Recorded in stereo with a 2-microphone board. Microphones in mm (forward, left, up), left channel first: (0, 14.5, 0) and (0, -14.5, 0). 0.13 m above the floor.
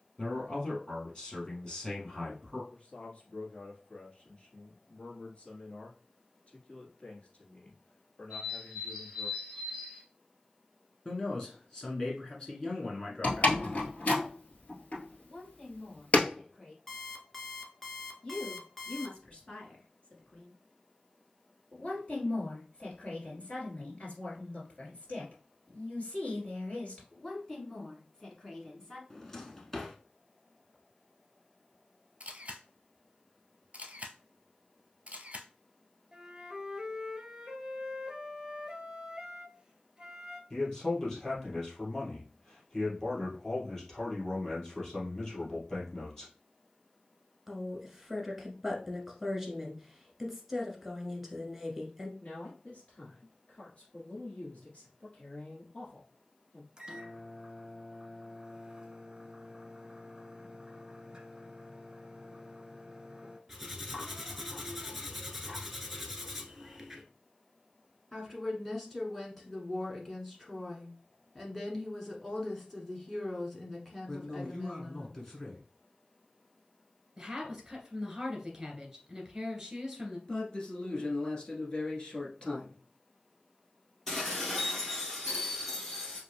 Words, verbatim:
There are other arts serving the same high purpose. Her sobs broke out afresh, and she murmured some inarticulate thanks to me for not having driven her. Who knows? Someday perhaps a young one might drop out. One thing more, said Crate. You, you must perspire, said the Queen. One thing more, said Craven suddenly, as Wharton looked for his stick. You see, there is... One thing more, said Craven suddenly. He had sold his happiness for money. He had bartered all his tardy romance for some miserable banknotes. Oh, if Frederick had but been a clergyman, instead of going into the Navy, and... Now at this time, carts were little used except for carrying offal. And... Afterward, Nestor went to the war against Troy, and then he was the oldest of the heroes in the camp but of no, Agamemnon. You are not afraid. The hat was cut from the heart of the cabbage, and a pair of shoes from the... But this illusion lasted a very short time.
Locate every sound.
0.2 s a man speaking: 30° left (ahead or behind), 2.5 m
2.7 s a man speaking: 45° left (ahead or behind), 1.7 m
8.3 s a bird: 25° left (ahead or behind), 2.5 m
11.1 s a man speaking: 25° left (ahead or behind), 1.5 m
13.2 s a door slam: 60° left (ahead or behind), 1.6 m
15.2 s a woman speaking: 15° left (ahead or behind), 3 m
16.9 s an alarm clock: 15° left (ahead or behind), 0.8 m
18.2 s a woman speaking: 40° left (ahead or behind), 1.6 m
21.7 s a woman speaking: 50° left (ahead or behind), 2 m
27.1 s a woman speaking: 20° left (ahead or behind), 1.6 m
29.1 s a drawer: 10° left (ahead or behind), 0.7 m
32.2 s a camera shutter: 50° right (ahead or behind), 0.8 m
36.1 s a flute: 25° right (ahead or behind), 0.8 m
40.5 s a man speaking: 20° left (ahead or behind), 2.5 m
47.5 s a woman speaking: centre (ahead or behind), 1.4 m
52.2 s a man speaking: 40° left (ahead or behind), 1.6 m
56.8 s a microwave: 25° right (ahead or behind), 1.1 m
63.5 s cutlery clinking: 5° right (ahead or behind), 1.0 m
68.1 s a woman speaking: 10° left (ahead or behind), 1.3 m
74.1 s a man speaking: 15° left (ahead or behind), 1.4 m
77.2 s a woman speaking: 15° right (ahead or behind), 1.7 m
80.3 s a man speaking: 30° left (ahead or behind), 1.5 m
84.1 s dishes clattering: 10° left (ahead or behind), 2.5 m